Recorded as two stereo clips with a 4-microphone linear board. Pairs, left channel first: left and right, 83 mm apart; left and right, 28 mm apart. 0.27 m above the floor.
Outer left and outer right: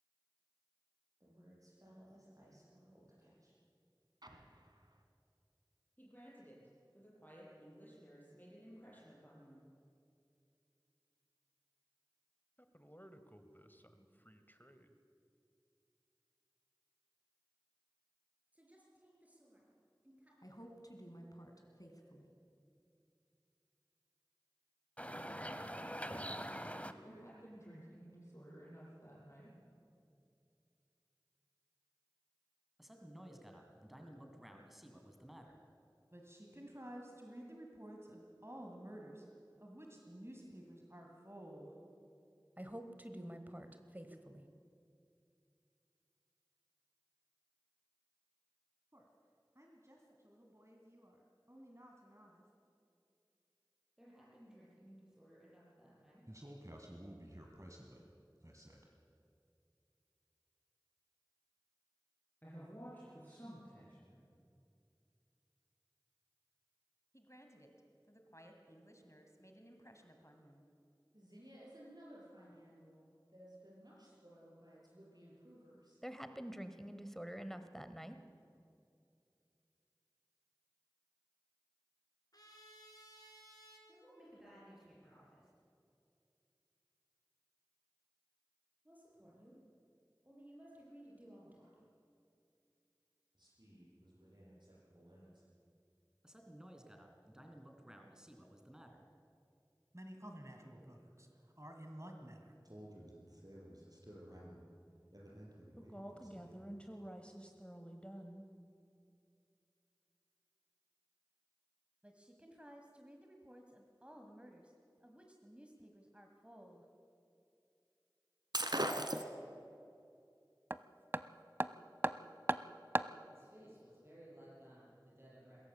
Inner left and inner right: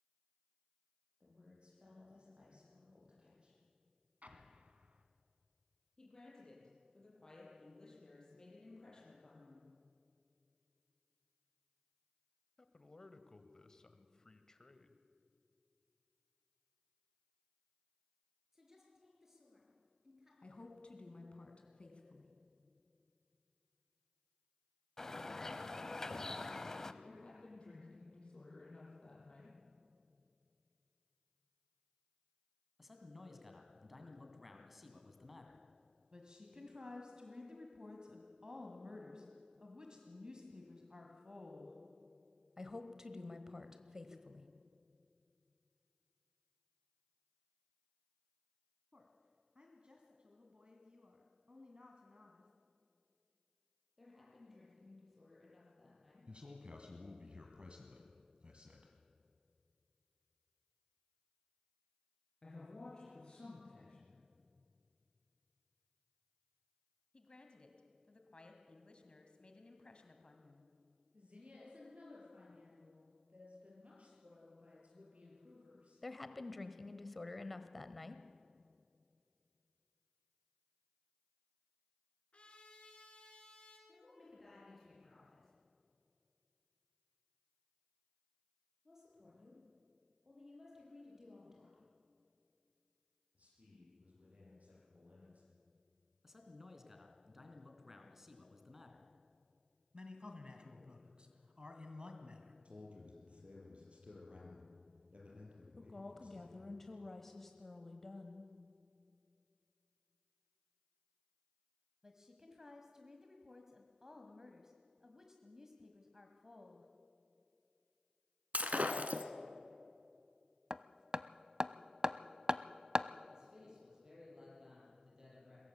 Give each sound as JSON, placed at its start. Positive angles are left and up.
{"t": 1.2, "sound": "a woman speaking", "side_deg": -45, "distance_m": 10.0}
{"t": 4.2, "sound": "an explosion", "side_deg": -60, "distance_m": 1.7}
{"t": 6.0, "sound": "a woman speaking", "side_deg": 25, "distance_m": 7.0}
{"t": 12.6, "sound": "a man speaking", "side_deg": 25, "distance_m": 1.3}
{"t": 18.5, "sound": "a woman speaking", "side_deg": -20, "distance_m": 6.0}
{"t": 20.4, "sound": "a woman speaking", "side_deg": 50, "distance_m": 3.0}
{"t": 25.0, "sound": "a bird", "side_deg": 20, "distance_m": 0.9}
{"t": 27.0, "sound": "a woman speaking", "side_deg": 35, "distance_m": 9.0}
{"t": 32.8, "sound": "a man speaking", "side_deg": 0, "distance_m": 2.5}
{"t": 36.1, "sound": "a woman speaking", "side_deg": -35, "distance_m": 2.0}
{"t": 42.6, "sound": "a woman speaking", "side_deg": -20, "distance_m": 1.3}
{"t": 48.9, "sound": "a woman speaking", "side_deg": -35, "distance_m": 1.8}
{"t": 54.0, "sound": "a woman speaking", "side_deg": -5, "distance_m": 8.5}
{"t": 56.3, "sound": "a man speaking", "side_deg": -40, "distance_m": 1.7}
{"t": 62.4, "sound": "a man speaking", "side_deg": 25, "distance_m": 4.5}
{"t": 67.1, "sound": "a woman speaking", "side_deg": 40, "distance_m": 2.0}
{"t": 71.1, "sound": "a woman speaking", "side_deg": -60, "distance_m": 7.0}
{"t": 76.0, "sound": "a woman speaking", "side_deg": 5, "distance_m": 1.0}
{"t": 82.3, "sound": "a trumpet", "side_deg": 55, "distance_m": 4.0}
{"t": 83.9, "sound": "a woman speaking", "side_deg": -5, "distance_m": 6.5}
{"t": 88.8, "sound": "a woman speaking", "side_deg": -20, "distance_m": 7.5}
{"t": 93.3, "sound": "a man speaking", "side_deg": -70, "distance_m": 9.5}
{"t": 96.2, "sound": "a man speaking", "side_deg": -10, "distance_m": 2.5}
{"t": 99.9, "sound": "a man speaking", "side_deg": -40, "distance_m": 2.0}
{"t": 102.7, "sound": "a man speaking", "side_deg": -55, "distance_m": 5.5}
{"t": 105.8, "sound": "a woman speaking", "side_deg": 15, "distance_m": 1.2}
{"t": 112.0, "sound": "a woman speaking", "side_deg": -15, "distance_m": 1.4}
{"t": 118.5, "sound": "breaking glass", "side_deg": -65, "distance_m": 1.1}
{"t": 120.7, "sound": "hammering", "side_deg": -25, "distance_m": 0.5}
{"t": 123.3, "sound": "a man speaking", "side_deg": -30, "distance_m": 9.0}